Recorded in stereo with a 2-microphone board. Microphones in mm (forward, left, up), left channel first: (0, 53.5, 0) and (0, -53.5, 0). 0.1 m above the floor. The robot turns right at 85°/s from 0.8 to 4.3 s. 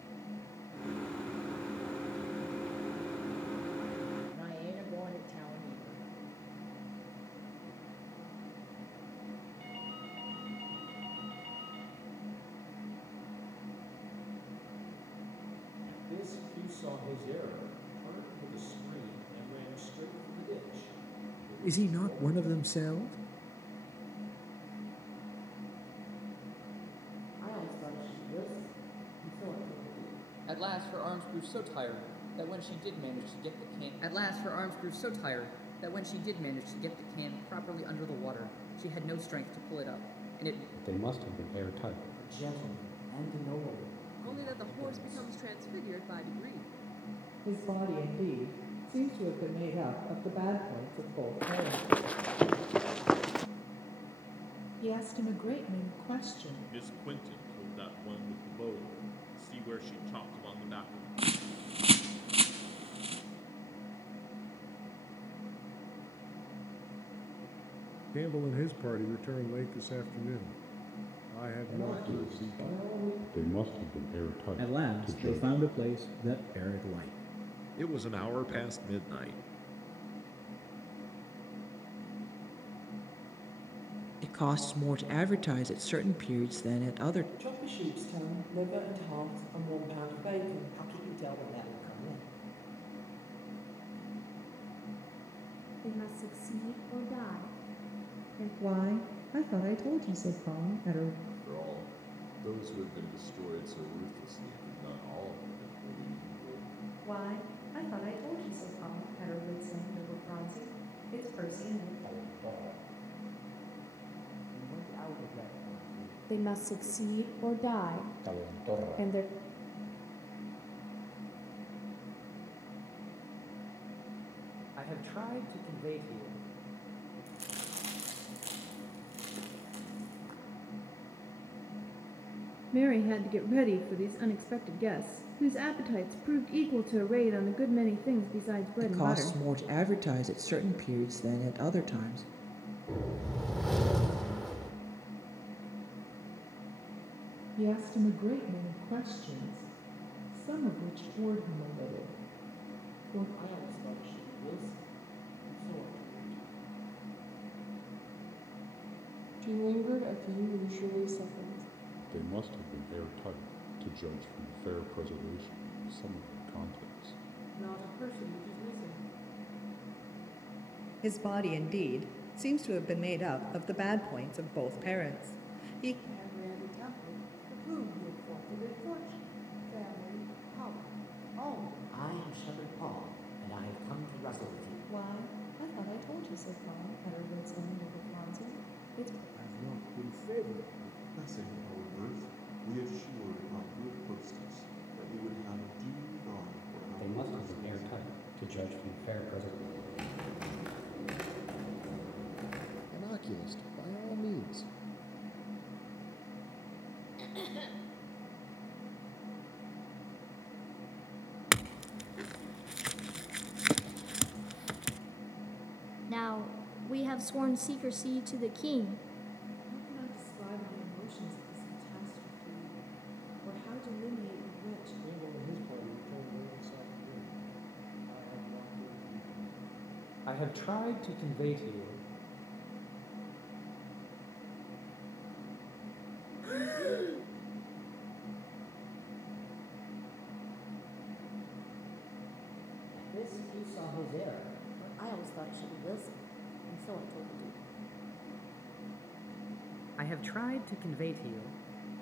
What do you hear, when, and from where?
4.3 s a woman speaking: 15° right (ahead or behind), 3 m
9.6 s a ringtone: 75° right (ahead or behind), 7.5 m
15.8 s a man speaking: 80° right, 7.5 m
21.6 s a man speaking: 25° left (ahead or behind), 1.1 m
27.4 s a woman speaking: 40° left (ahead or behind), 6 m
30.5 s a man speaking: 45° right (ahead or behind), 3 m
34.0 s a man speaking: 35° left (ahead or behind), 2 m
40.8 s a man speaking: 35° left (ahead or behind), 3.5 m
42.2 s a man speaking: 40° left (ahead or behind), 8 m
44.2 s a woman speaking: 30° right (ahead or behind), 1.6 m
47.5 s a woman speaking: 65° right (ahead or behind), 3.5 m
51.4 s running footsteps: 15° left (ahead or behind), 1.8 m; by 53.5 s centre (ahead or behind), 0.8 m
54.8 s a woman speaking: 70° left (ahead or behind), 4 m
56.7 s a man speaking: 5° left (ahead or behind), 1.7 m
61.2 s a bird: 65° right (ahead or behind), 1.5 m
68.1 s a man speaking: 20° left (ahead or behind), 1.4 m
71.7 s a man speaking: 70° right (ahead or behind), 6 m
73.2 s a man speaking: 15° left (ahead or behind), 2.5 m
74.6 s a man speaking: 30° right (ahead or behind), 1.6 m
77.8 s a man speaking: centre (ahead or behind), 1.3 m
84.2 s a woman speaking: centre (ahead or behind), 1.2 m
87.4 s a woman speaking: 80° right, 7 m
90.7 s a man speaking: 80° left, 5.5 m
95.8 s a woman speaking: 30° left (ahead or behind), 2.0 m
98.6 s a woman speaking: 30° right (ahead or behind), 1.8 m
101.2 s a man speaking: 40° right (ahead or behind), 4 m
107.0 s a woman speaking: 15° left (ahead or behind), 9.5 m
112.0 s a man speaking: 60° right (ahead or behind), 7.5 m
114.5 s a man speaking: 20° left (ahead or behind), 4.5 m
116.3 s a woman speaking: 30° left (ahead or behind), 2.5 m
118.2 s a man speaking: 35° right (ahead or behind), 3 m
124.8 s a man speaking: 20° right (ahead or behind), 4.5 m
127.3 s a crack: 75° right (ahead or behind), 7 m
132.7 s a woman speaking: 10° right (ahead or behind), 1.5 m
138.8 s a woman speaking: 35° right (ahead or behind), 1.8 m
142.9 s a whoosh: 5° left (ahead or behind), 4 m
147.6 s a woman speaking: 70° right (ahead or behind), 3 m
153.4 s a woman speaking: 80° left, 8.5 m
159.4 s a woman speaking: 65° right (ahead or behind), 4 m
162.0 s a man speaking: 50° right (ahead or behind), 3 m
167.6 s a woman speaking: 20° left (ahead or behind), 6.5 m
171.0 s a woman speaking: 5° left (ahead or behind), 2.5 m
176.0 s a woman speaking: 20° right (ahead or behind), 6 m
181.9 s a man speaking: 45° left (ahead or behind), 6.5 m
184.9 s a woman speaking: 70° left (ahead or behind), 4.5 m
189.3 s a man speaking: 30° right (ahead or behind), 2 m
191.2 s a man speaking: 30° right (ahead or behind), 5.5 m
196.9 s a man speaking: 80° left, 7 m
199.6 s typing on a keyboard: 10° right (ahead or behind), 9.5 m
202.9 s a man speaking: 45° left (ahead or behind), 1.8 m
207.2 s throat clearing: 10° left (ahead or behind), 3.5 m
211.5 s a clink: 5° right (ahead or behind), 0.6 m
216.1 s a woman speaking: 5° right (ahead or behind), 1.2 m
219.7 s a woman speaking: 5° left (ahead or behind), 3.5 m
225.0 s a man speaking: 70° right (ahead or behind), 6 m
230.3 s a man speaking: 55° left (ahead or behind), 4 m
236.4 s breathing: 20° left (ahead or behind), 1.3 m
242.9 s a man speaking: 65° left (ahead or behind), 5.5 m
245.0 s a woman speaking: 25° left (ahead or behind), 4 m
250.0 s a man speaking: 20° left (ahead or behind), 1.3 m